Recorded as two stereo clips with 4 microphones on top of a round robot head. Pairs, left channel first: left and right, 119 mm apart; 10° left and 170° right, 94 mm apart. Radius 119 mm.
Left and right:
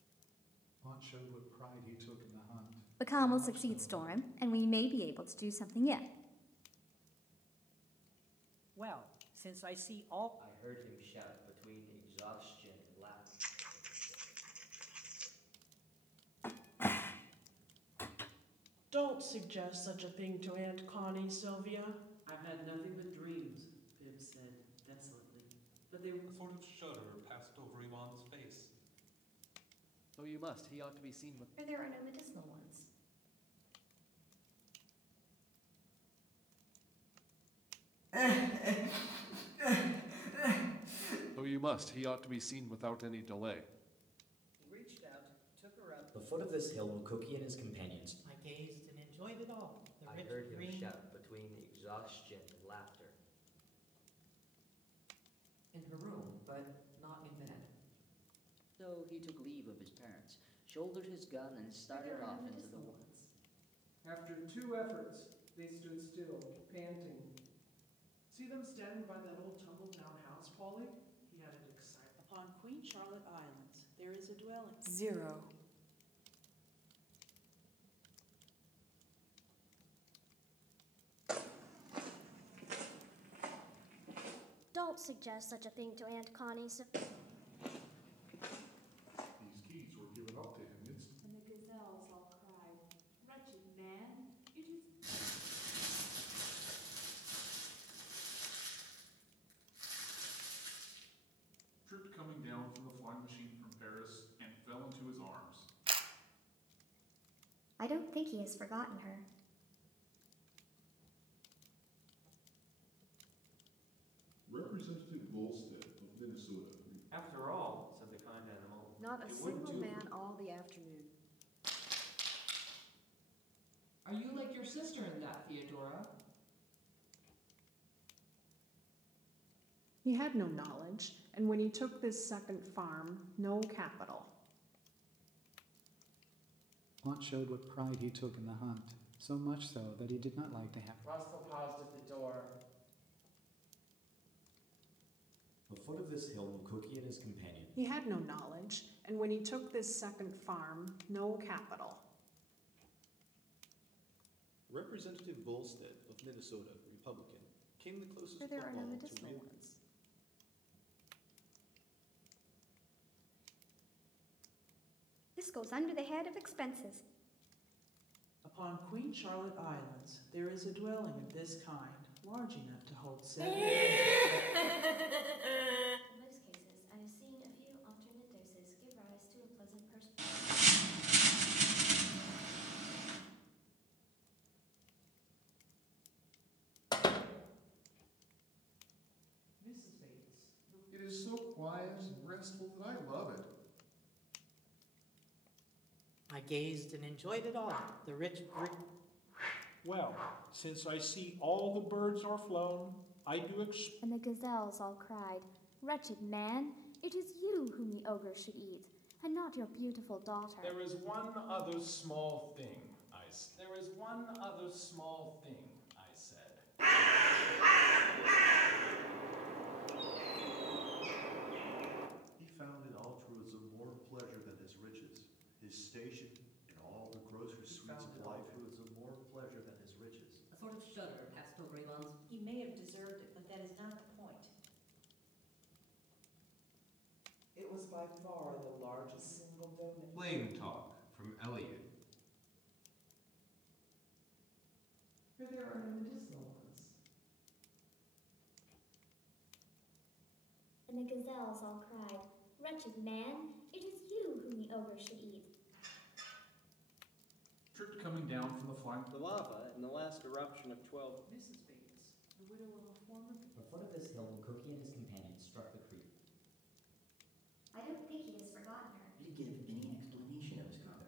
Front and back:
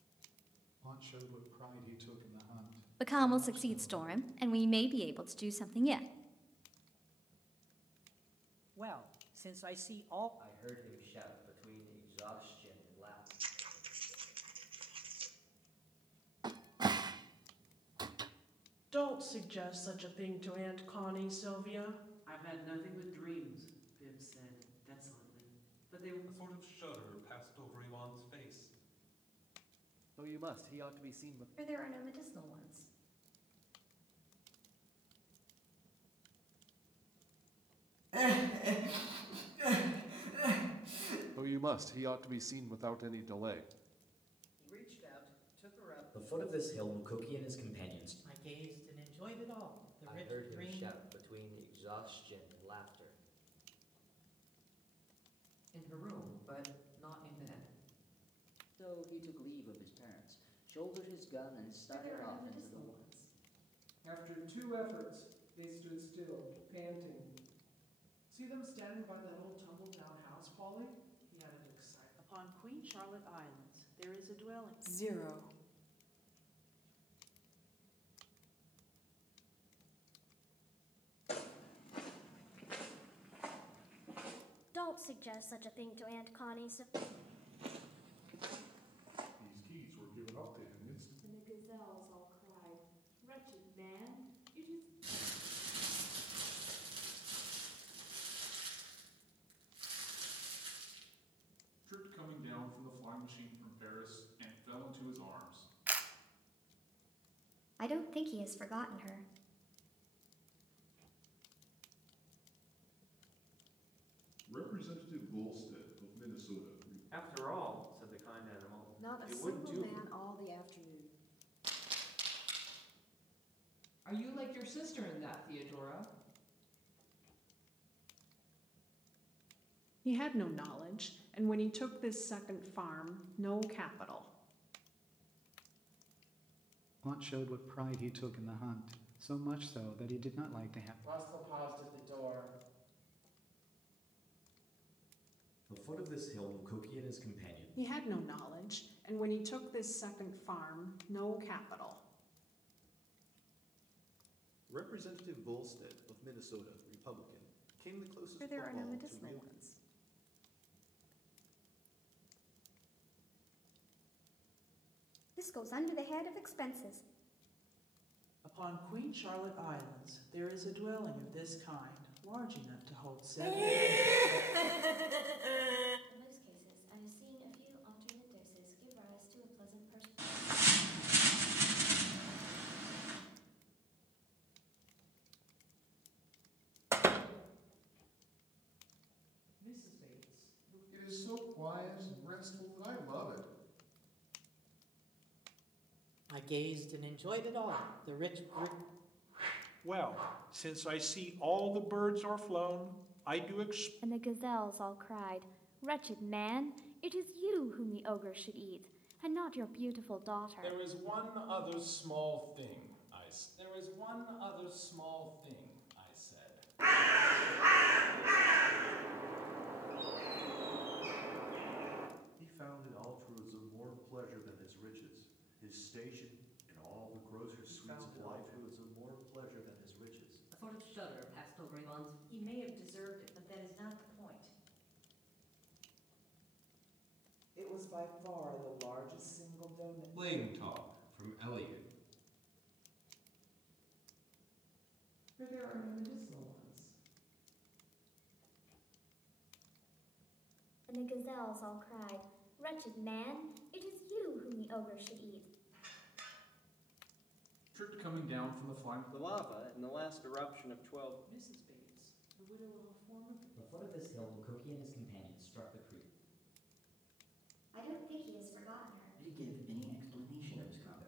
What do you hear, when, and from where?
0.8 s a man speaking: 140° right, 3 m; by 4.0 s 175° right, 3.5 m
3.0 s a woman speaking: 95° left, 0.8 m
8.8 s a man speaking: 140° right, 0.7 m
10.4 s a man speaking: 100° right, 3.5 m
13.3 s scissors: 170° right, 0.8 m
16.4 s a cupboard door: 155° left, 0.6 m
18.9 s a woman speaking: 80° right, 2.5 m
22.3 s a woman speaking: 75° right, 6.5 m
26.3 s a man speaking: 55° right, 2.5 m
30.2 s a man speaking: 170° left, 0.9 m
31.6 s a woman speaking: 85° right, 2.5 m
38.1 s crying: 160° right, 3.5 m
41.4 s a man speaking: 175° right, 0.8 m
44.6 s a man speaking: 60° right, 2.5 m
46.1 s a man speaking: 55° right, 3 m
48.2 s a man speaking: 85° right, 3 m
50.1 s a man speaking: 170° left, 2.5 m
55.7 s a man speaking: 75° right, 3.5 m
58.8 s a man speaking: straight ahead, 1.4 m
61.9 s a woman speaking: 145° right, 2.5 m
64.0 s a woman speaking: 145° right, 5.5 m
68.3 s a woman speaking: 140° right, 8.5 m
72.2 s a woman speaking: 95° right, 1.5 m
74.8 s a woman speaking: 30° right, 1.3 m
81.3 s footsteps: 10° right, 1.5 m; by 84.4 s 90° right, 3.5 m
84.7 s a woman speaking: 45° right, 0.9 m
86.9 s footsteps: 105° right, 0.5 m; by 89.3 s 160° left, 1.9 m
89.4 s a man speaking: 110° right, 7.5 m
91.2 s a woman speaking: 100° right, 8 m
95.0 s crumpling: 150° right, 3.5 m
101.9 s a man speaking: 140° right, 6.5 m
105.9 s a camera shutter: 105° right, 1.1 m
107.8 s a woman speaking: 85° right, 1.2 m
114.5 s a man speaking: 65° right, 7.5 m
117.1 s a man speaking: 80° right, 4.5 m
119.0 s a woman speaking: 15° right, 1.2 m
121.6 s a pop: 150° right, 4.5 m
124.0 s a woman speaking: 50° right, 4.5 m
130.1 s a woman speaking: 65° right, 0.9 m
137.0 s a man speaking: 95° right, 1.0 m
141.0 s a woman speaking: 170° right, 3 m
145.7 s a man speaking: 55° right, 4 m
147.8 s a woman speaking: 30° right, 1.3 m
154.7 s a man speaking: 115° right, 1.4 m
158.4 s a woman speaking: 55° left, 1.2 m
165.4 s a woman speaking: 10° right, 1.2 m
168.4 s a woman speaking: 140° right, 2 m
173.4 s laughter: 155° right, 1.2 m
176.1 s a woman speaking: 175° right, 3 m
180.2 s a bird: 105° right, 2.5 m
186.9 s a door slam: 135° left, 1.0 m
189.6 s a woman speaking: 145° right, 3.5 m
190.9 s a man speaking: 130° right, 4 m
196.3 s a man speaking: straight behind, 1.5 m
197.7 s a whoosh: 170° left, 1.4 m
199.8 s a man speaking: 105° left, 1.4 m
204.0 s a woman speaking: 125° left, 0.8 m
210.6 s a man speaking: 170° left, 2.5 m
213.6 s a man speaking: 175° right, 4.5 m
216.8 s a bird: 110° right, 2.5 m
222.4 s a man speaking: 100° right, 3.5 m
227.7 s a man speaking: 145° right, 3.5 m
230.5 s a man speaking: 90° right, 4.5 m
232.3 s a woman speaking: 55° right, 3 m
237.6 s a woman speaking: 110° right, 9.5 m
240.2 s a man speaking: 175° right, 4.5 m
245.4 s a woman speaking: 120° right, 7 m
250.9 s a woman speaking: 75° left, 2 m
255.7 s a squeak: 95° right, 8 m
257.7 s a man speaking: 140° right, 4 m
259.1 s a man speaking: 60° left, 1.5 m
261.3 s a woman speaking: 150° right, 7.5 m
263.6 s a man speaking: 40° right, 3 m
267.7 s a woman speaking: 160° right, 5.5 m
269.2 s a man speaking: 95° right, 8.5 m